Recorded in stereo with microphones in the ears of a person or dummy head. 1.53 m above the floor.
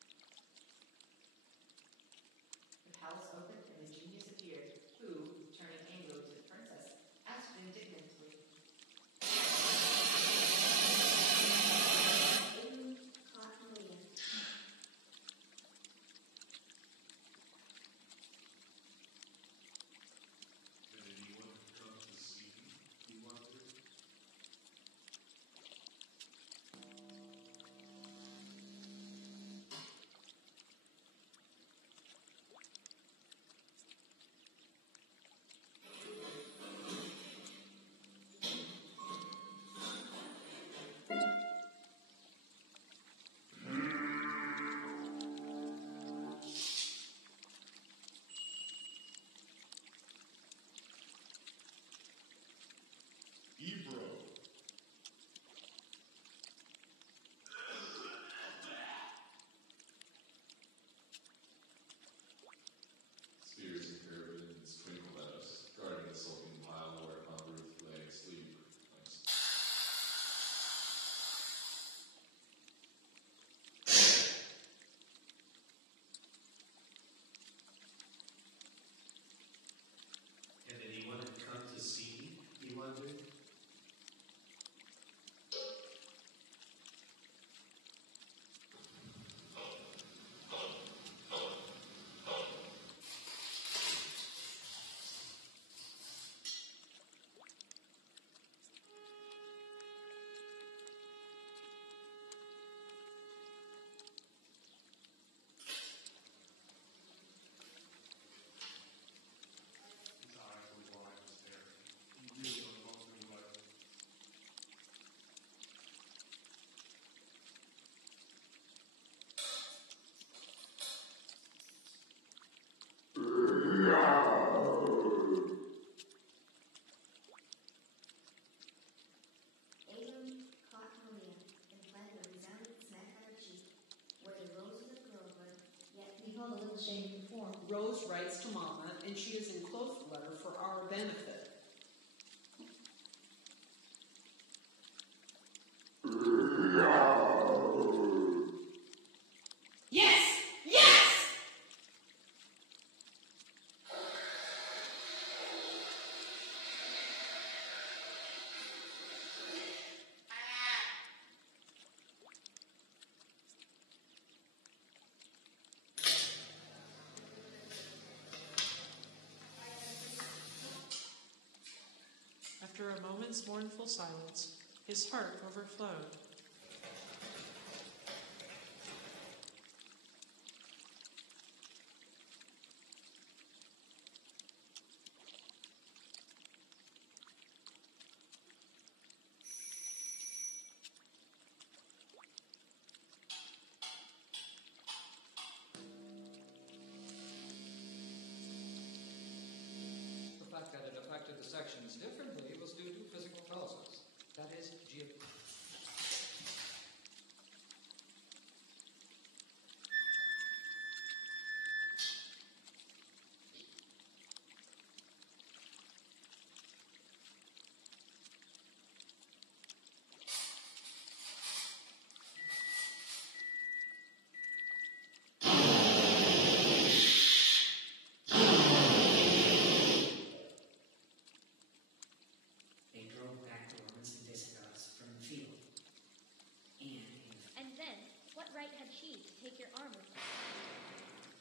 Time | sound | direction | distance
2.9 | a man speaking | 35° right (ahead or behind) | 3.5 m
9.2 | a hiss | 45° right (ahead or behind) | 0.8 m
12.5 | a woman speaking | 80° left | 2.5 m
14.2 | a gasp | 85° left | 2 m
20.9 | a man speaking | 80° right | 2.5 m
26.7 | a microwave | 25° right (ahead or behind) | 0.5 m
29.7 | a snare drum | 80° left | 1.8 m
35.8 | a sliding door | 45° right (ahead or behind) | 3.5 m
41.1 | a guitar | 25° left (ahead or behind) | 2 m
43.5 | singing | 25° right (ahead or behind) | 1.5 m
46.4 | crumpling | 50° right (ahead or behind) | 2.5 m
48.3 | a bell | 40° right (ahead or behind) | 4 m
53.6 | a man speaking | 30° right (ahead or behind) | 1.2 m
57.5 | a cough | 80° right | 2.5 m
63.4 | a man speaking | 65° right (ahead or behind) | 3 m
69.3 | a hiss | 15° left (ahead or behind) | 0.7 m
73.9 | breathing | 65° right (ahead or behind) | 3.5 m
80.6 | a man speaking | 85° right | 3.5 m
85.5 | a cowbell | 60° left (ahead or behind) | 1.4 m
88.7 | ticking | 70° right (ahead or behind) | 3.5 m
93.0 | a crack | 55° left (ahead or behind) | 2.5 m
96.5 | cutlery clinking | 55° right (ahead or behind) | 2.0 m
98.8 | a violin | 55° right (ahead or behind) | 1.9 m
105.6 | dishes clattering | 65° right (ahead or behind) | 2.5 m
110.2 | a man speaking | 40° left (ahead or behind) | 3 m
112.4 | a clunk | 35° right (ahead or behind) | 0.6 m
119.4 | a dropped coin | 45° right (ahead or behind) | 2 m
123.2 | a scream | 30° left (ahead or behind) | 0.9 m
129.9 | a woman speaking | 15° right (ahead or behind) | 1.9 m
136.2 | a woman speaking | 20° left (ahead or behind) | 1.3 m
137.6 | a woman speaking | 35° left (ahead or behind) | 1.0 m
142.6 | a whoosh | 25° right (ahead or behind) | 0.6 m
146.0 | a scream | 25° right (ahead or behind) | 0.5 m
149.9 | a shout | 35° right (ahead or behind) | 0.8 m
153.8 | a running tap | 45° right (ahead or behind) | 3.5 m
160.3 | a cat meowing | 60° right (ahead or behind) | 1.4 m
166.0 | dishes clattering | 65° left (ahead or behind) | 1.2 m
170.9 | a splash | 40° right (ahead or behind) | 2 m
172.6 | a woman speaking | 75° right (ahead or behind) | 0.7 m
176.5 | typing on a keyboard | 55° right (ahead or behind) | 2.5 m
189.4 | a doorbell | 60° right (ahead or behind) | 2.5 m
193.3 | cutlery clinking | 30° right (ahead or behind) | 3.5 m
195.7 | a microwave | 50° right (ahead or behind) | 0.8 m
200.4 | a man speaking | 55° left (ahead or behind) | 1.0 m
205.2 | tearing paper | 65° right (ahead or behind) | 3 m
209.9 | a flute | 70° right (ahead or behind) | 1.1 m
212.0 | dishes clattering | 60° right (ahead or behind) | 2.5 m
213.5 | whispering | 55° right (ahead or behind) | 2.0 m
220.3 | cutlery clinking | 35° right (ahead or behind) | 3 m
222.4 | a microwave | 40° left (ahead or behind) | 1.1 m
225.4 | a drill | 70° right (ahead or behind) | 2.5 m
230.3 | a cowbell | 35° left (ahead or behind) | 1.8 m
232.9 | a man speaking | 65° right (ahead or behind) | 2.5 m
237.6 | a woman speaking | 5° right (ahead or behind) | 0.7 m
240.1 | an explosion | 5° left (ahead or behind) | 1.2 m